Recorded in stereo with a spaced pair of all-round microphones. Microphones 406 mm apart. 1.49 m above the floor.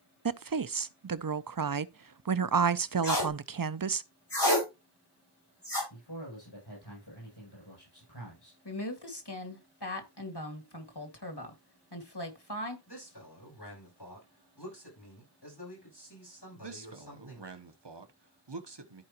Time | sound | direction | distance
0.2 | a woman speaking | 55° right (ahead or behind) | 0.5 m
3.0 | tape being pulled | 75° left (ahead or behind) | 7 m
5.9 | a man speaking | 80° left | 7.5 m
8.7 | a woman speaking | 75° left (ahead or behind) | 2 m
12.9 | a man speaking | 75° left (ahead or behind) | 9.5 m
16.6 | a man speaking | 85° right | 1.1 m